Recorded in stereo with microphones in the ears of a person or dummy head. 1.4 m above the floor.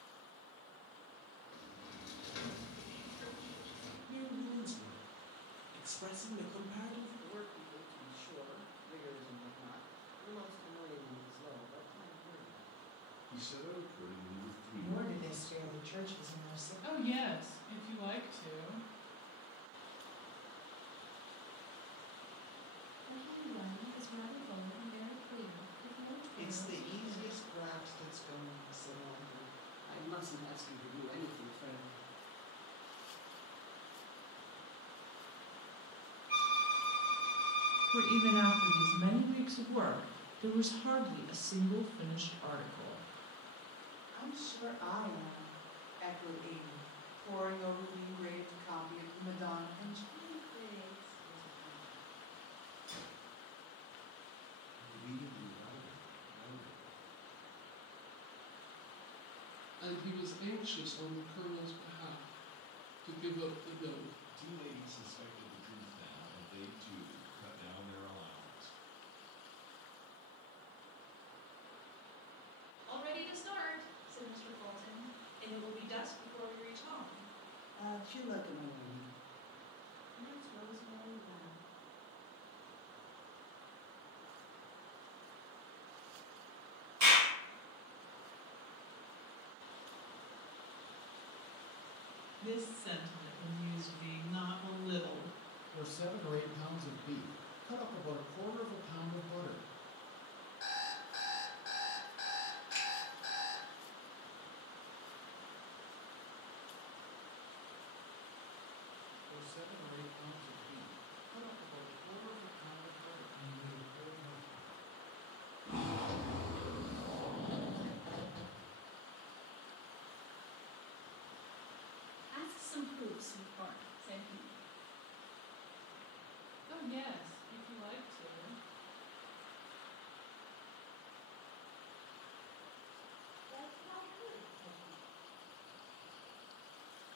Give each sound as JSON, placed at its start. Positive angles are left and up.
{"t": 1.5, "sound": "a sliding door", "side_deg": 65, "distance_m": 0.6}
{"t": 4.1, "sound": "a woman speaking", "side_deg": -45, "distance_m": 1.0}
{"t": 7.2, "sound": "a man speaking", "side_deg": -5, "distance_m": 0.7}
{"t": 13.3, "sound": "a man speaking", "side_deg": -5, "distance_m": 1.0}
{"t": 14.8, "sound": "a woman speaking", "side_deg": -55, "distance_m": 2.0}
{"t": 16.8, "sound": "a woman speaking", "side_deg": 15, "distance_m": 0.7}
{"t": 23.1, "sound": "a woman speaking", "side_deg": -80, "distance_m": 0.7}
{"t": 26.4, "sound": "a woman speaking", "side_deg": 25, "distance_m": 0.5}
{"t": 29.9, "sound": "a man speaking", "side_deg": -25, "distance_m": 1.6}
{"t": 36.3, "sound": "a violin", "side_deg": -50, "distance_m": 1.3}
{"t": 37.9, "sound": "a woman speaking", "side_deg": -55, "distance_m": 0.6}
{"t": 44.1, "sound": "a woman speaking", "side_deg": -60, "distance_m": 1.8}
{"t": 50.1, "sound": "a woman speaking", "side_deg": -65, "distance_m": 1.5}
{"t": 52.9, "sound": "a gunshot", "side_deg": -55, "distance_m": 0.9}
{"t": 54.8, "sound": "a man speaking", "side_deg": -10, "distance_m": 1.0}
{"t": 59.8, "sound": "a woman speaking", "side_deg": -20, "distance_m": 1.3}
{"t": 64.3, "sound": "a man speaking", "side_deg": -30, "distance_m": 1.7}
{"t": 72.9, "sound": "a woman speaking", "side_deg": -60, "distance_m": 1.9}
{"t": 77.8, "sound": "a man speaking", "side_deg": 45, "distance_m": 0.6}
{"t": 80.2, "sound": "a woman speaking", "side_deg": -25, "distance_m": 0.7}
{"t": 87.0, "sound": "a clap", "side_deg": -75, "distance_m": 1.8}
{"t": 92.4, "sound": "a woman speaking", "side_deg": -85, "distance_m": 1.4}
{"t": 95.7, "sound": "a man speaking", "side_deg": 75, "distance_m": 0.8}
{"t": 100.6, "sound": "an alarm clock", "side_deg": 60, "distance_m": 0.9}
{"t": 102.7, "sound": "a finger snap", "side_deg": -65, "distance_m": 1.3}
{"t": 109.3, "sound": "a man speaking", "side_deg": -70, "distance_m": 0.6}
{"t": 113.3, "sound": "a man speaking", "side_deg": -20, "distance_m": 1.2}
{"t": 115.7, "sound": "a zipper", "side_deg": -65, "distance_m": 1.2}
{"t": 122.3, "sound": "a woman speaking", "side_deg": -45, "distance_m": 0.9}
{"t": 126.7, "sound": "a woman speaking", "side_deg": -20, "distance_m": 0.5}
{"t": 133.5, "sound": "a woman speaking", "side_deg": -15, "distance_m": 0.8}